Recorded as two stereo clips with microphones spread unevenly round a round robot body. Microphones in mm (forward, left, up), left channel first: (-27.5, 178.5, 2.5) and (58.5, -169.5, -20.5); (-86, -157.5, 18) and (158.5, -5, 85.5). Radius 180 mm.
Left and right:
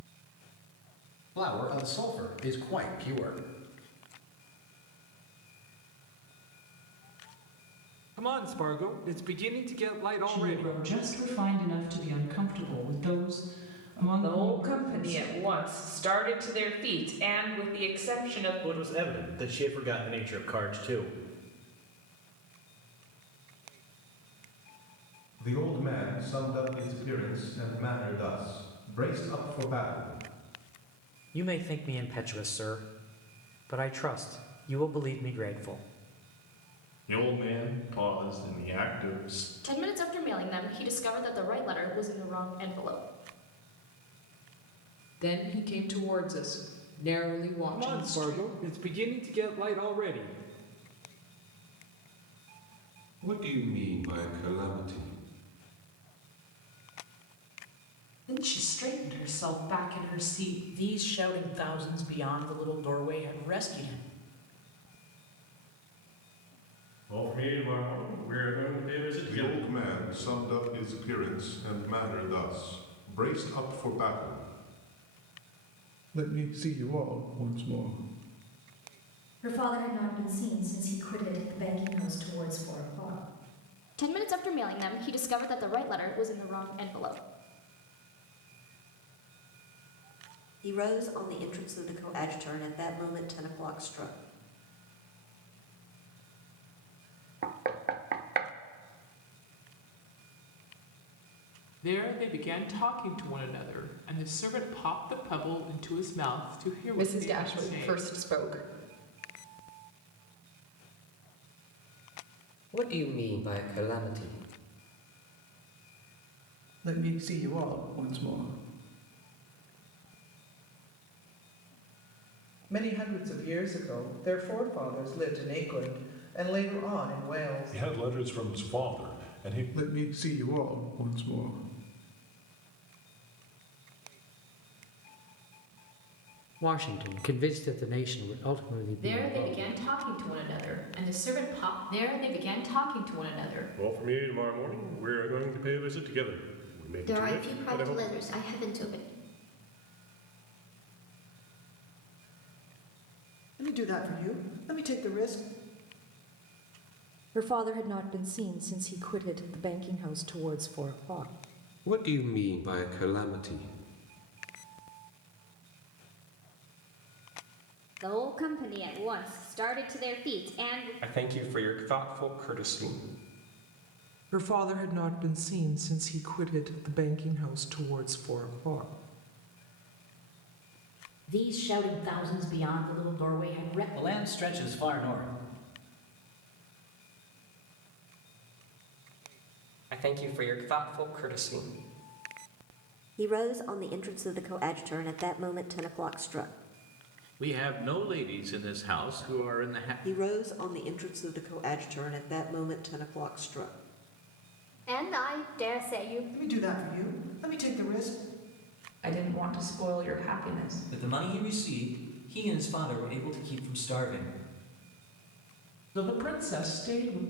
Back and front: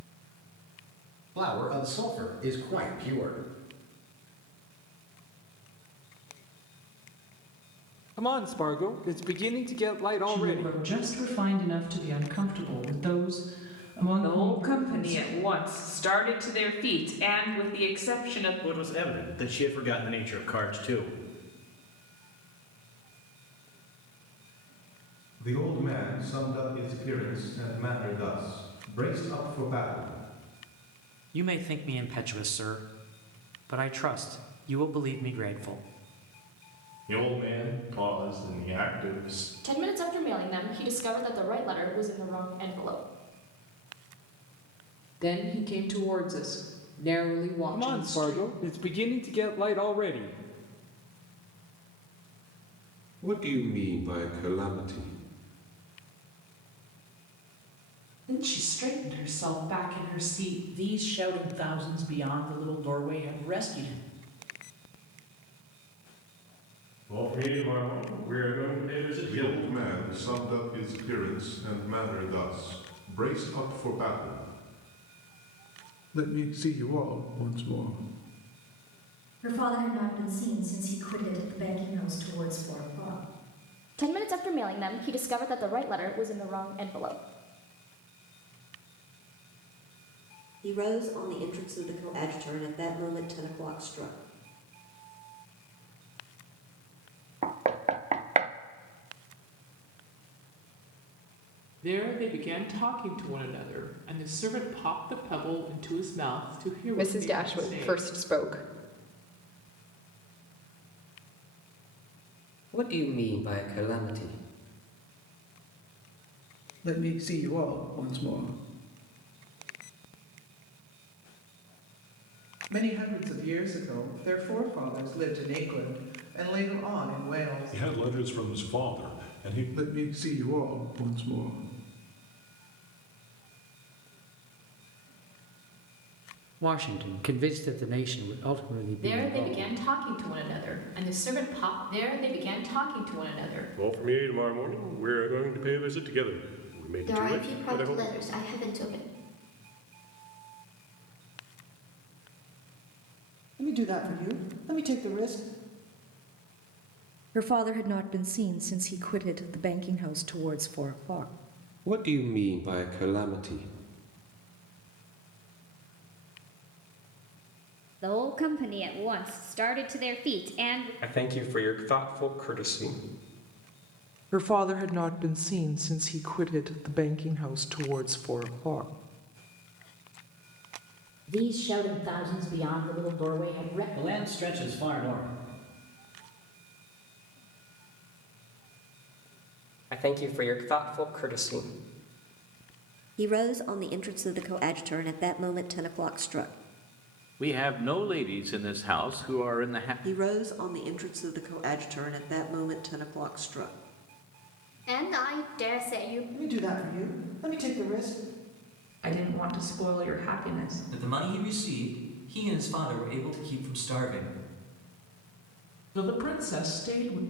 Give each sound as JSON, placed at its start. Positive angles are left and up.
{"t": 1.4, "sound": "a man speaking", "azimuth_deg": 70, "distance_m": 5.0}
{"t": 8.2, "sound": "a man speaking", "azimuth_deg": -90, "distance_m": 1.1}
{"t": 10.3, "sound": "a woman speaking", "azimuth_deg": -35, "distance_m": 8.5}
{"t": 14.2, "sound": "a woman speaking", "azimuth_deg": -140, "distance_m": 2.0}
{"t": 18.6, "sound": "a man speaking", "azimuth_deg": -150, "distance_m": 1.6}
{"t": 25.4, "sound": "a man speaking", "azimuth_deg": 140, "distance_m": 7.0}
{"t": 31.3, "sound": "a man speaking", "azimuth_deg": 20, "distance_m": 1.0}
{"t": 37.1, "sound": "a man speaking", "azimuth_deg": 85, "distance_m": 3.5}
{"t": 39.6, "sound": "a woman speaking", "azimuth_deg": 70, "distance_m": 2.5}
{"t": 45.2, "sound": "a woman speaking", "azimuth_deg": 150, "distance_m": 1.8}
{"t": 47.7, "sound": "a man speaking", "azimuth_deg": -125, "distance_m": 0.8}
{"t": 53.2, "sound": "a man speaking", "azimuth_deg": -50, "distance_m": 8.5}
{"t": 58.3, "sound": "a woman speaking", "azimuth_deg": 75, "distance_m": 4.5}
{"t": 60.7, "sound": "a man speaking", "azimuth_deg": 105, "distance_m": 2.0}
{"t": 67.1, "sound": "a man speaking", "azimuth_deg": 120, "distance_m": 7.0}
{"t": 69.2, "sound": "a man speaking", "azimuth_deg": 80, "distance_m": 4.0}
{"t": 76.1, "sound": "a man speaking", "azimuth_deg": -140, "distance_m": 1.3}
{"t": 79.4, "sound": "a woman speaking", "azimuth_deg": 160, "distance_m": 7.0}
{"t": 84.0, "sound": "a woman speaking", "azimuth_deg": 130, "distance_m": 0.8}
{"t": 90.6, "sound": "a woman speaking", "azimuth_deg": 110, "distance_m": 2.5}
{"t": 97.4, "sound": "knocking", "azimuth_deg": -45, "distance_m": 0.6}
{"t": 101.8, "sound": "a woman speaking", "azimuth_deg": 100, "distance_m": 1.2}
{"t": 107.0, "sound": "a woman speaking", "azimuth_deg": -65, "distance_m": 2.0}
{"t": 112.7, "sound": "a man speaking", "azimuth_deg": 170, "distance_m": 1.6}
{"t": 116.8, "sound": "a man speaking", "azimuth_deg": -100, "distance_m": 2.5}
{"t": 122.7, "sound": "a woman speaking", "azimuth_deg": 20, "distance_m": 2.0}
{"t": 127.7, "sound": "a man speaking", "azimuth_deg": -165, "distance_m": 2.0}
{"t": 129.7, "sound": "a man speaking", "azimuth_deg": 75, "distance_m": 1.6}
{"t": 136.6, "sound": "a man speaking", "azimuth_deg": 65, "distance_m": 0.8}
{"t": 139.0, "sound": "a woman speaking", "azimuth_deg": -20, "distance_m": 2.5}
{"t": 141.9, "sound": "a woman speaking", "azimuth_deg": 65, "distance_m": 2.5}
{"t": 143.8, "sound": "a man speaking", "azimuth_deg": -25, "distance_m": 1.4}
{"t": 147.1, "sound": "a woman speaking", "azimuth_deg": 155, "distance_m": 2.0}
{"t": 153.6, "sound": "a man speaking", "azimuth_deg": 110, "distance_m": 1.3}
{"t": 157.3, "sound": "a woman speaking", "azimuth_deg": -25, "distance_m": 0.8}
{"t": 161.9, "sound": "a man speaking", "azimuth_deg": 100, "distance_m": 0.8}
{"t": 168.0, "sound": "a woman speaking", "azimuth_deg": -30, "distance_m": 0.7}
{"t": 171.0, "sound": "a man speaking", "azimuth_deg": -100, "distance_m": 1.9}
{"t": 174.3, "sound": "a woman speaking", "azimuth_deg": -70, "distance_m": 1.0}
{"t": 181.3, "sound": "a man speaking", "azimuth_deg": 120, "distance_m": 1.4}
{"t": 183.9, "sound": "a man speaking", "azimuth_deg": 105, "distance_m": 2.5}
{"t": 189.9, "sound": "a man speaking", "azimuth_deg": -80, "distance_m": 1.7}
{"t": 193.2, "sound": "a woman speaking", "azimuth_deg": -15, "distance_m": 0.7}
{"t": 197.4, "sound": "a man speaking", "azimuth_deg": -70, "distance_m": 1.1}
{"t": 200.0, "sound": "a woman speaking", "azimuth_deg": 50, "distance_m": 1.0}
{"t": 204.9, "sound": "a woman speaking", "azimuth_deg": -170, "distance_m": 1.0}
{"t": 206.3, "sound": "a man speaking", "azimuth_deg": 115, "distance_m": 3.5}
{"t": 209.0, "sound": "a woman speaking", "azimuth_deg": -10, "distance_m": 3.0}
{"t": 210.9, "sound": "a man speaking", "azimuth_deg": 35, "distance_m": 4.5}
{"t": 215.9, "sound": "a woman speaking", "azimuth_deg": 165, "distance_m": 4.0}